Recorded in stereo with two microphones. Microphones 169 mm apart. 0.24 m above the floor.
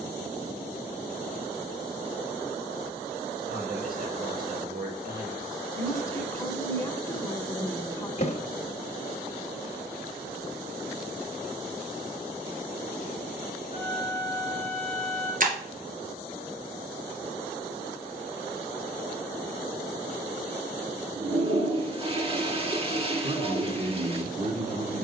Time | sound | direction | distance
3.5 | a man speaking | 60° right (ahead or behind) | 6 m
5.8 | a woman speaking | 15° left (ahead or behind) | 1.8 m
8.2 | a thud | 40° left (ahead or behind) | 1.1 m
13.7 | a flute | 40° right (ahead or behind) | 3.5 m
15.4 | breaking glass | 50° right (ahead or behind) | 2.5 m
21.2 | a toilet flushing | 35° right (ahead or behind) | 1.7 m
23.2 | a man speaking | 40° right (ahead or behind) | 2 m